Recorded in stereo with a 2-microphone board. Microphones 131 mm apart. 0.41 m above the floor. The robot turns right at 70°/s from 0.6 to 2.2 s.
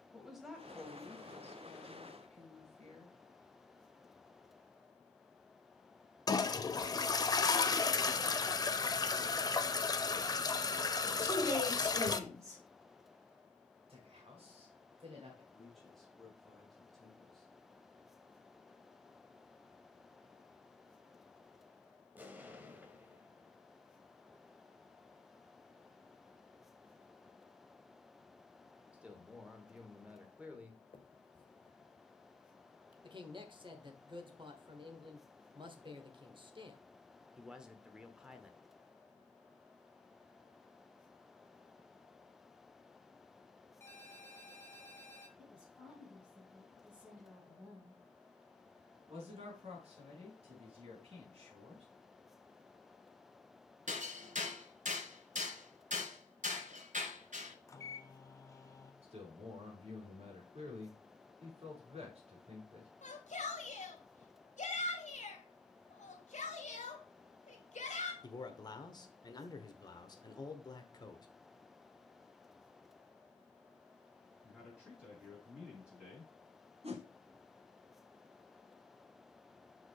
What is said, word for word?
What was that called? Screens. Deck a house? Fit it up. Reaches, wood, vines, and timbers. Still more, I'm viewing the matter clearly. The king next said that goods bought from England must bear the king's stamp. He wasn't the real pilot. Was it our proximity to these European shores? Still more, viewing the matter clearly, he felt vexed to think that... I'll kill you! Get out here! I'll kill you! Get out! He wore a blouse, and under his blouse, an old black coat. You had a treat, I hear, at the meeting today.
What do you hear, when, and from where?
0.1 s a woman speaking: straight behind, 2 m; by 3.1 s 65° right, 2 m
6.3 s a toilet flushing: 30° left (ahead or behind), 0.5 m
11.2 s a woman speaking: 20° right (ahead or behind), 4.5 m
13.9 s a man speaking: 45° right (ahead or behind), 1.8 m
15.5 s a man speaking: centre (ahead or behind), 2.5 m
22.1 s an explosion: 10° right (ahead or behind), 1.1 m
28.9 s a man speaking: 10° right (ahead or behind), 1.4 m
30.9 s a finger snap: 40° left (ahead or behind), 0.9 m
33.0 s a man speaking: 40° right (ahead or behind), 1.2 m
37.4 s a man speaking: 5° right (ahead or behind), 0.9 m
43.8 s a ringtone: 20° left (ahead or behind), 1.9 m
45.4 s a woman speaking: centre (ahead or behind), 4.5 m
49.1 s a man speaking: 45° right (ahead or behind), 3.5 m
53.9 s hammering: 70° right (ahead or behind), 1.7 m
57.7 s a microwave: 25° left (ahead or behind), 0.7 m
59.0 s a man speaking: 50° right (ahead or behind), 5 m
63.0 s a shout: 65° left (ahead or behind), 1.8 m
68.2 s a man speaking: 30° left (ahead or behind), 1.0 m
74.4 s a man speaking: 5° right (ahead or behind), 4 m
76.8 s a whoosh: 50° right (ahead or behind), 1.3 m